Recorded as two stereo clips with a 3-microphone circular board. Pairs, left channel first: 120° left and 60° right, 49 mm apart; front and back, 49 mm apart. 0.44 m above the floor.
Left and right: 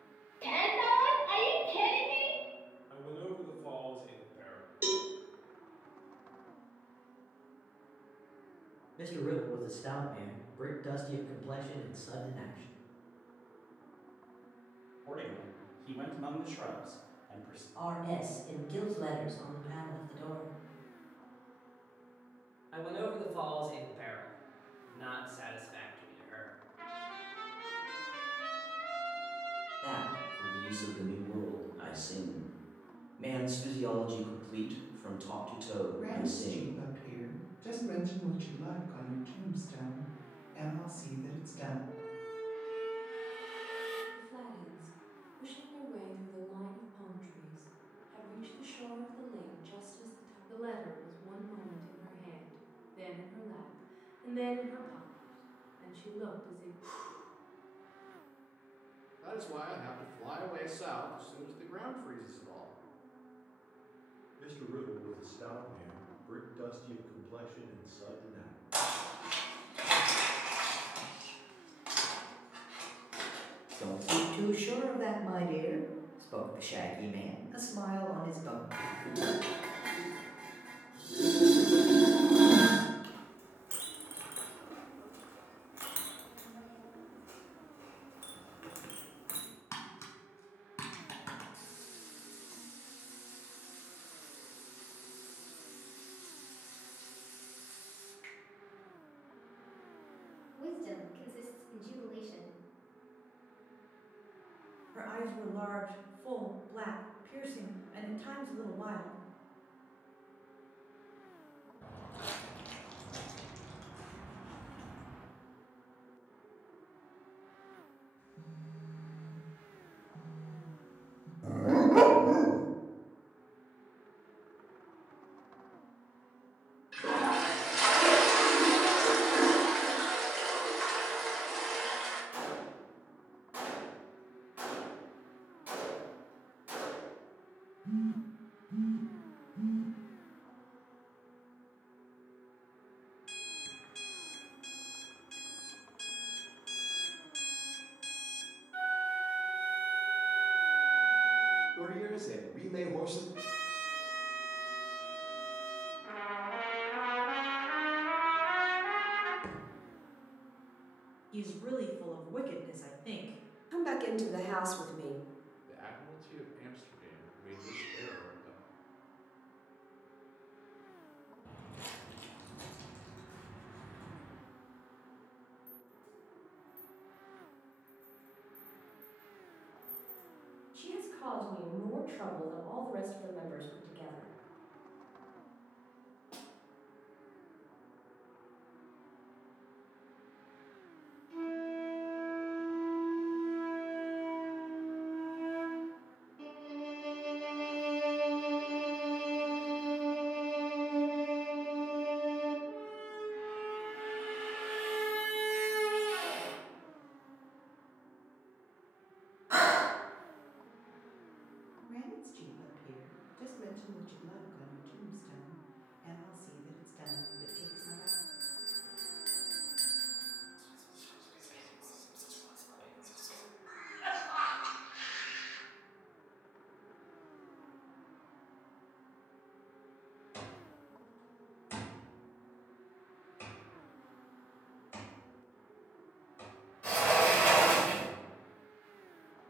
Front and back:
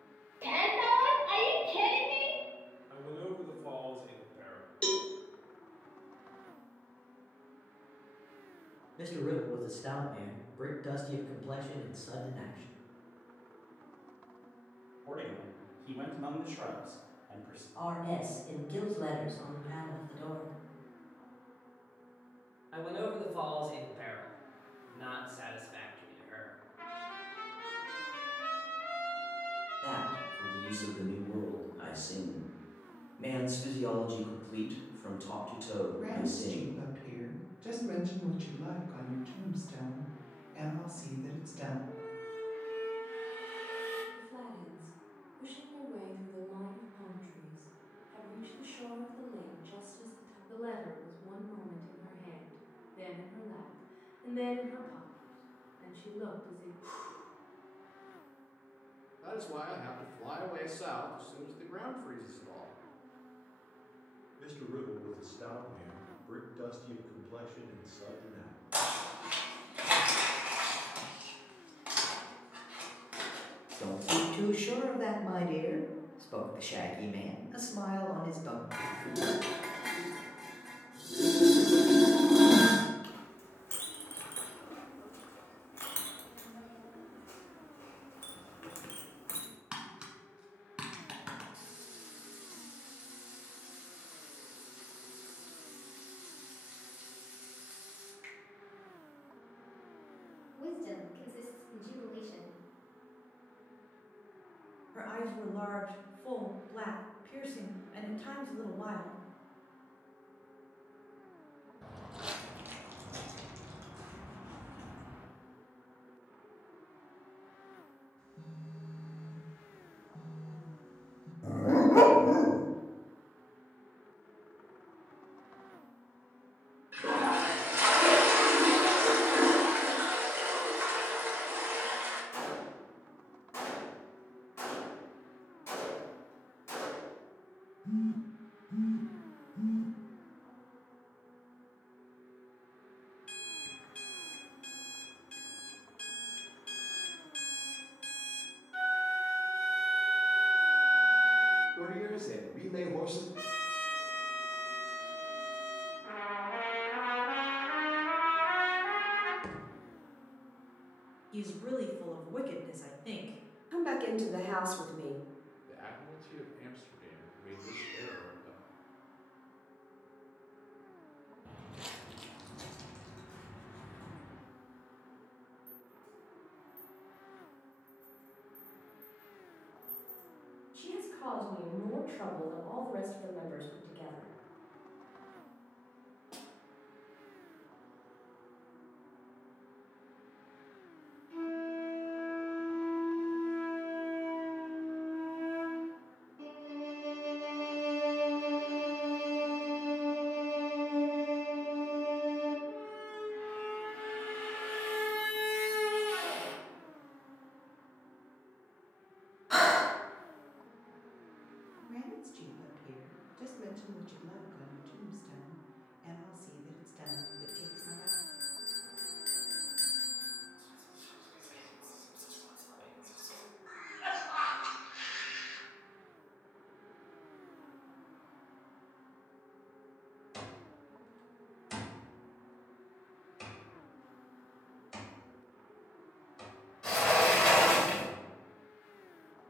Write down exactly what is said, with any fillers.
ten dollars? Are you kidding me? I went over the falls in a barrel. Mister Ripple was a stout man, brick dusty of complexion and sudden action. Accordingly, he went among the shrubs and pursued R S in gilt letters on the panel of the door. I went over the falls in a barrel. Not satisfactory to her. That, for the use of the new world, I sing. Man's physiology complete, from top to toe, I sing. Up here. Just mention what you like on your tombstone, and I'll see that it's done. The Flatheads, pushing their way through the line of palm trees, had reached the shore of the lake just as the, the letter was one moment in her hand, then in her lap, and then in her pocket, and she looked as if... That is why I have to fly away south as soon as the ground freezes at all. Mister Ripple was a stout man, brick dusty of complexion and sudden act. Don't be too sure of that, my dear, spoke the shaggy man, a smile on his tongue. Wisdom consists in jubilation. Her eyes were large, full, black, piercing, and at times a little wild. Warriors and relay horses. He's really full of wickedness, I think. Come back into the house with me. The Admiralty of Amsterdam made this error. She has caused me more trouble than all the rest of the members put together. Just mention what you like on your tombstone, and I'll see that it's done. It takes my life.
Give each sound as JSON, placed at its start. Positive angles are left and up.
{"t": 0.4, "sound": "a shout", "azimuth_deg": 160, "distance_m": 1.9}
{"t": 2.9, "sound": "a man speaking", "azimuth_deg": 165, "distance_m": 1.8}
{"t": 4.8, "sound": "a cowbell", "azimuth_deg": -60, "distance_m": 0.9}
{"t": 9.0, "sound": "a man speaking", "azimuth_deg": 75, "distance_m": 1.6}
{"t": 15.1, "sound": "a man speaking", "azimuth_deg": -135, "distance_m": 2.0}
{"t": 17.8, "sound": "a woman speaking", "azimuth_deg": 55, "distance_m": 2.0}
{"t": 22.7, "sound": "a man speaking", "azimuth_deg": -145, "distance_m": 1.0}
{"t": 26.8, "sound": "a trumpet", "azimuth_deg": 40, "distance_m": 1.9}
{"t": 29.8, "sound": "a man speaking", "azimuth_deg": 0, "distance_m": 1.8}
{"t": 36.0, "sound": "a woman speaking", "azimuth_deg": 125, "distance_m": 1.9}
{"t": 41.9, "sound": "a squeak", "azimuth_deg": 40, "distance_m": 0.8}
{"t": 44.1, "sound": "a woman speaking", "azimuth_deg": -135, "distance_m": 2.0}
{"t": 50.5, "sound": "a woman speaking", "azimuth_deg": 35, "distance_m": 1.5}
{"t": 56.8, "sound": "breathing", "azimuth_deg": 55, "distance_m": 2.0}
{"t": 59.2, "sound": "a man speaking", "azimuth_deg": -25, "distance_m": 0.9}
{"t": 64.4, "sound": "a man speaking", "azimuth_deg": -110, "distance_m": 1.5}
{"t": 68.7, "sound": "knocking", "azimuth_deg": -120, "distance_m": 1.2}
{"t": 73.8, "sound": "a man speaking", "azimuth_deg": -50, "distance_m": 1.0}
{"t": 78.7, "sound": "dishes clattering", "azimuth_deg": -105, "distance_m": 0.5}
{"t": 83.0, "sound": "a clink", "azimuth_deg": -30, "distance_m": 0.8}
{"t": 89.7, "sound": "tapping", "azimuth_deg": 110, "distance_m": 1.0}
{"t": 91.5, "sound": "frying", "azimuth_deg": 120, "distance_m": 1.6}
{"t": 98.2, "sound": "a finger snap", "azimuth_deg": 160, "distance_m": 2.0}
{"t": 100.6, "sound": "a woman speaking", "azimuth_deg": 10, "distance_m": 1.9}
{"t": 104.9, "sound": "a woman speaking", "azimuth_deg": -45, "distance_m": 1.1}
{"t": 111.8, "sound": "footsteps", "azimuth_deg": 85, "distance_m": 0.6}
{"t": 118.2, "sound": "a phone buzzing", "azimuth_deg": 75, "distance_m": 1.1}
{"t": 121.4, "sound": "a dog barking", "azimuth_deg": 20, "distance_m": 0.6}
{"t": 126.9, "sound": "a toilet flushing", "azimuth_deg": -155, "distance_m": 0.9}
{"t": 132.3, "sound": "a gunshot", "azimuth_deg": -15, "distance_m": 1.7}
{"t": 137.8, "sound": "a phone buzzing", "azimuth_deg": -5, "distance_m": 1.3}
{"t": 143.3, "sound": "an alarm clock", "azimuth_deg": 55, "distance_m": 0.6}
{"t": 148.7, "sound": "a flute", "azimuth_deg": 85, "distance_m": 0.8}
{"t": 151.8, "sound": "a man speaking", "azimuth_deg": 25, "distance_m": 1.0}
{"t": 153.3, "sound": "a trumpet", "azimuth_deg": -20, "distance_m": 1.9}
{"t": 156.0, "sound": "a trumpet", "azimuth_deg": 45, "distance_m": 1.1}
{"t": 159.4, "sound": "a thud", "azimuth_deg": 85, "distance_m": 0.5}
{"t": 161.3, "sound": "a woman speaking", "azimuth_deg": 95, "distance_m": 1.0}
{"t": 163.7, "sound": "a woman speaking", "azimuth_deg": -150, "distance_m": 0.8}
{"t": 165.7, "sound": "a man speaking", "azimuth_deg": -20, "distance_m": 0.9}
{"t": 167.5, "sound": "a cat meowing", "azimuth_deg": 15, "distance_m": 1.0}
{"t": 171.4, "sound": "footsteps", "azimuth_deg": 145, "distance_m": 0.5}
{"t": 175.7, "sound": "a rattle", "azimuth_deg": -35, "distance_m": 1.7}
{"t": 180.7, "sound": "a woman speaking", "azimuth_deg": -30, "distance_m": 1.9}
{"t": 186.3, "sound": "a snare drum", "azimuth_deg": 115, "distance_m": 1.0}
{"t": 191.3, "sound": "a flute", "azimuth_deg": 45, "distance_m": 1.0}
{"t": 196.4, "sound": "a violin", "azimuth_deg": -160, "distance_m": 0.8}
{"t": 202.7, "sound": "a squeak", "azimuth_deg": 55, "distance_m": 1.9}
{"t": 209.5, "sound": "breathing", "azimuth_deg": -90, "distance_m": 0.9}
{"t": 211.9, "sound": "a woman speaking", "azimuth_deg": 125, "distance_m": 1.3}
{"t": 217.1, "sound": "a bell", "azimuth_deg": 55, "distance_m": 1.6}
{"t": 220.6, "sound": "whispering", "azimuth_deg": -155, "distance_m": 1.2}
{"t": 223.7, "sound": "a cough", "azimuth_deg": 70, "distance_m": 2.0}
{"t": 230.3, "sound": "an alarm clock", "azimuth_deg": 85, "distance_m": 1.3}
{"t": 236.8, "sound": "a sliding door", "azimuth_deg": 75, "distance_m": 1.9}